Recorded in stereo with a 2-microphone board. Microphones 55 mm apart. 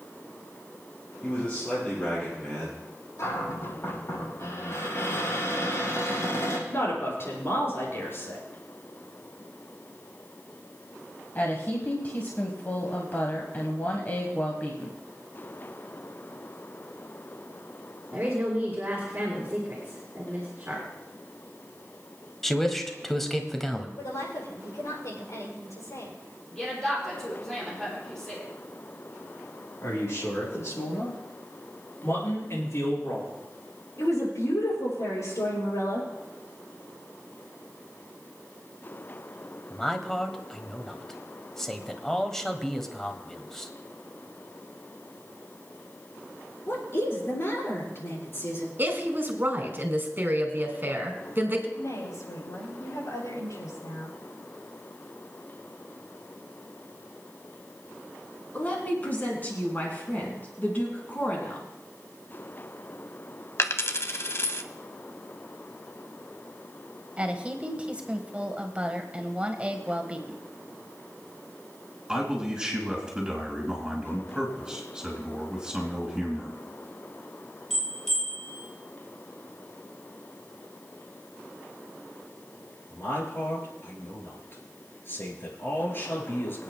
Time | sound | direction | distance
1.2 | a man speaking | 20° left (ahead or behind) | 6 m
3.2 | a cupboard door | 60° left (ahead or behind) | 6.5 m
6.7 | a woman speaking | 50° left (ahead or behind) | 6 m
11.3 | a woman speaking | 40° left (ahead or behind) | 1.6 m
18.1 | a woman speaking | 25° right (ahead or behind) | 4 m
22.4 | a man speaking | 5° left (ahead or behind) | 1.3 m
24.0 | a woman speaking | 75° left (ahead or behind) | 7.5 m
26.5 | a woman speaking | 10° left (ahead or behind) | 6.5 m
29.8 | a man speaking | 65° left (ahead or behind) | 4.5 m
32.0 | a man speaking | 60° left (ahead or behind) | 5 m
34.0 | a woman speaking | 70° left (ahead or behind) | 6.5 m
39.7 | a man speaking | 5° left (ahead or behind) | 1.3 m
46.7 | a woman speaking | 50° left (ahead or behind) | 6 m
48.8 | a woman speaking | 40° right (ahead or behind) | 2 m
51.8 | a woman speaking | 80° left | 7 m
58.5 | a woman speaking | 35° left (ahead or behind) | 3 m
63.6 | a dropped coin | 50° left (ahead or behind) | 0.8 m
67.2 | a woman speaking | 25° right (ahead or behind) | 1.5 m
72.1 | a man speaking | 15° right (ahead or behind) | 3.5 m
77.7 | a bell | 5° left (ahead or behind) | 6.5 m
82.9 | a man speaking | 40° left (ahead or behind) | 4.5 m